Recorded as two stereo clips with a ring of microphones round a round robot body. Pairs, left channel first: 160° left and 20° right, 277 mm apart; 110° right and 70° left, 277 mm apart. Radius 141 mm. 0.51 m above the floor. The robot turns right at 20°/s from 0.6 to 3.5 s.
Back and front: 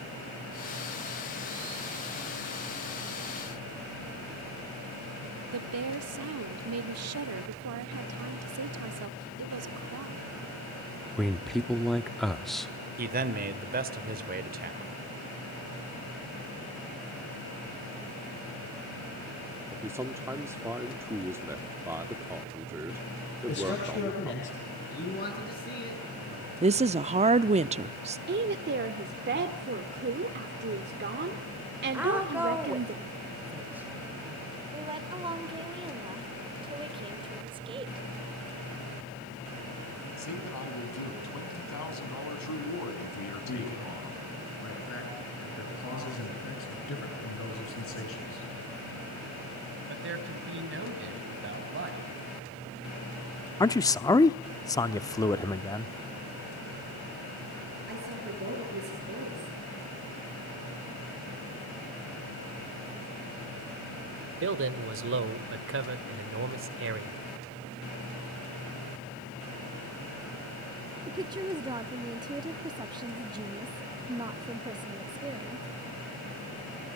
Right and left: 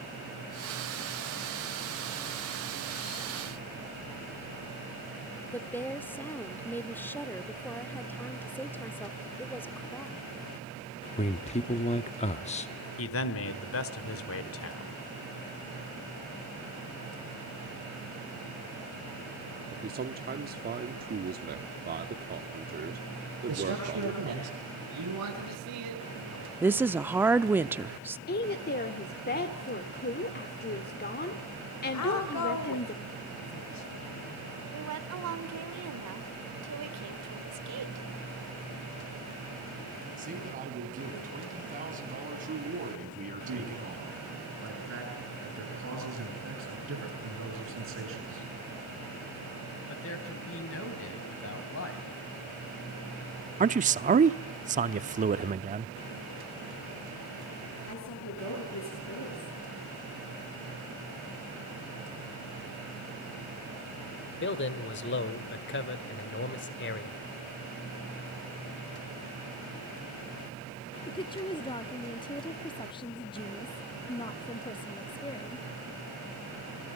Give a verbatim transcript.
The bare sound made me shudder before I had time to say to myself it was a cry. When people like us. He then made the best of his way to town. We sometimes find tools left by the carpenters that work on the house. You wanted to see it? This is a hard winter. Ain't it there in his bed for a clue after he's gone? And don't you reckon that... We went along Damien till we came to its gate. See that I will do a twenty thousand dollars reward if we are taken on. By the fact that their causes and effects are different from those of sensations. There could be no day without life. Aren't you sorry? Sonia flew at him again. I said the Lord was his voice. The building was low but covered an enormous area. The picture was drawn from the intuitive perceptions of genius, not from personal experience.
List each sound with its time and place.
5.5 s a woman speaking: 30° right, 1.1 m
11.2 s a man speaking: 115° right, 0.9 m
13.0 s a man speaking: 80° right, 2.0 m
19.7 s a man speaking: 50° left, 1.1 m
23.5 s a man speaking: 105° left, 10 m
24.9 s a man speaking: 100° left, 6 m
26.6 s a woman speaking: 5° right, 0.7 m
28.3 s a woman speaking: 65° right, 1.7 m
31.9 s a woman speaking: 105° right, 1.7 m
34.7 s a woman speaking: 50° left, 2 m
40.2 s a man speaking: 130° left, 5 m
43.5 s a man speaking: 115° left, 7.5 m
49.9 s a man speaking: 70° right, 4 m
53.6 s a man speaking: 95° left, 0.8 m
57.9 s a woman speaking: 80° right, 9.5 m
64.4 s a man speaking: 65° right, 1.6 m
71.1 s a woman speaking: 70° right, 0.9 m